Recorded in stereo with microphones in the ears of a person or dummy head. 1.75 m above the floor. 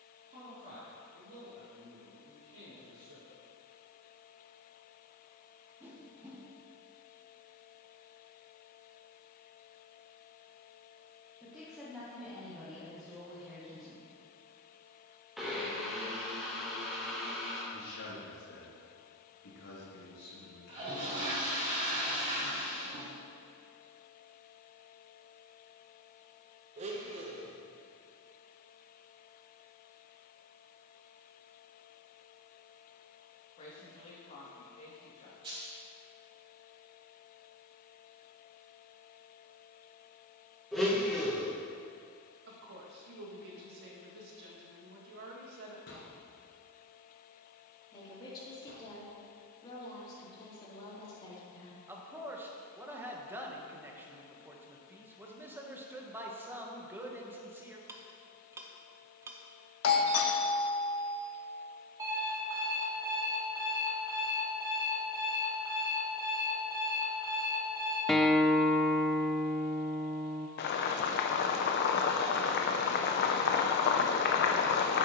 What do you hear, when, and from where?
0.3 s a man speaking: 35° right (ahead or behind), 3.5 m; by 3.3 s 75° right (ahead or behind), 5 m
5.8 s a whoosh: 10° right (ahead or behind), 1.8 m
11.4 s a woman speaking: 5° right (ahead or behind), 1.1 m
15.4 s a blender: 5° right (ahead or behind), 1.2 m
17.7 s a man speaking: 65° left (ahead or behind), 2.5 m
20.7 s a toilet flushing: 35° right (ahead or behind), 1.4 m
26.8 s a blender: 35° right (ahead or behind), 1.0 m
33.6 s a woman speaking: 35° left (ahead or behind), 2.5 m
35.4 s a dropped coin: 30° right (ahead or behind), 2.5 m
40.7 s a blender: centre (ahead or behind), 1.8 m
42.5 s a woman speaking: 60° right (ahead or behind), 1.6 m
45.9 s a thud: 50° left (ahead or behind), 2.5 m
47.9 s a woman speaking: 30° left (ahead or behind), 3 m
51.9 s a man speaking: 10° right (ahead or behind), 1.2 m
57.9 s ticking: 15° right (ahead or behind), 0.7 m
59.8 s a doorbell: 75° left (ahead or behind), 1.2 m
62.0 s an alarm clock: 20° right (ahead or behind), 1.8 m
68.1 s a guitar: 5° left (ahead or behind), 0.6 m
70.6 s boiling: 50° left (ahead or behind), 0.6 m